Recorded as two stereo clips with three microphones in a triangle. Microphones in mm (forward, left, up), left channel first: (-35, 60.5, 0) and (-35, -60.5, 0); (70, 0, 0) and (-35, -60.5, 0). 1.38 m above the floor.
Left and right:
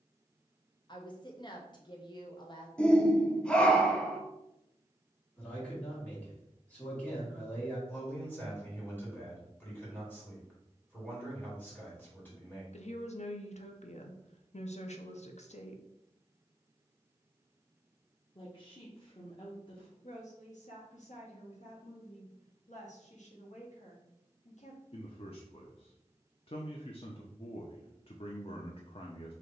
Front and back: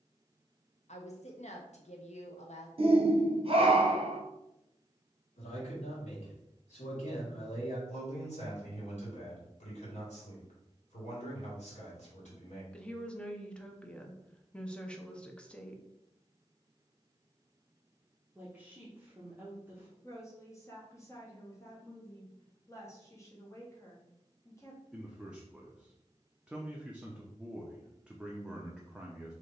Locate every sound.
0.9 s a woman speaking: 45° left, 0.8 m
2.8 s a shout: 170° left, 0.8 m
5.4 s a man speaking: 10° left, 1.7 m
7.9 s a man speaking: 15° left, 1.9 m
12.7 s a woman speaking: 110° left, 0.6 m
18.4 s a woman speaking: 135° left, 0.8 m
20.0 s a woman speaking: 95° left, 1.3 m
24.9 s a man speaking: 130° left, 0.6 m